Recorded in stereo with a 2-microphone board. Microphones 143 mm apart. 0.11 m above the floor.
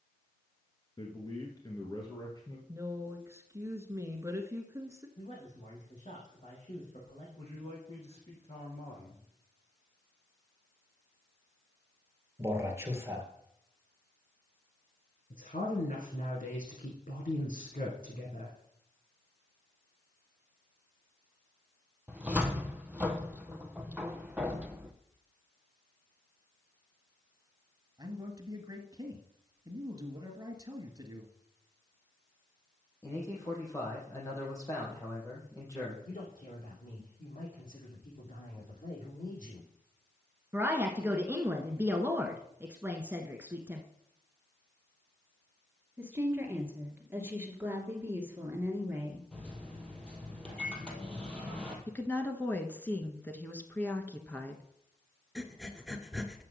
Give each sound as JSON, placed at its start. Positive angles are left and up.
{"t": 1.0, "sound": "a man speaking", "side_deg": 30, "distance_m": 1.8}
{"t": 2.7, "sound": "a woman speaking", "side_deg": -20, "distance_m": 1.3}
{"t": 5.2, "sound": "a man speaking", "side_deg": 60, "distance_m": 6.0}
{"t": 7.4, "sound": "a man speaking", "side_deg": 45, "distance_m": 4.5}
{"t": 12.4, "sound": "a man speaking", "side_deg": -20, "distance_m": 2.5}
{"t": 15.3, "sound": "a woman speaking", "side_deg": 70, "distance_m": 5.5}
{"t": 22.1, "sound": "a cupboard door", "side_deg": -10, "distance_m": 1.1}
{"t": 28.0, "sound": "a man speaking", "side_deg": -30, "distance_m": 1.7}
{"t": 33.0, "sound": "a man speaking", "side_deg": 25, "distance_m": 3.5}
{"t": 36.0, "sound": "a man speaking", "side_deg": 70, "distance_m": 4.5}
{"t": 40.5, "sound": "a woman speaking", "side_deg": -15, "distance_m": 1.1}
{"t": 46.0, "sound": "a woman speaking", "side_deg": -15, "distance_m": 2.0}
{"t": 49.3, "sound": "a microwave", "side_deg": 5, "distance_m": 2.5}
{"t": 51.9, "sound": "a woman speaking", "side_deg": 15, "distance_m": 1.1}
{"t": 55.4, "sound": "breathing", "side_deg": 0, "distance_m": 1.0}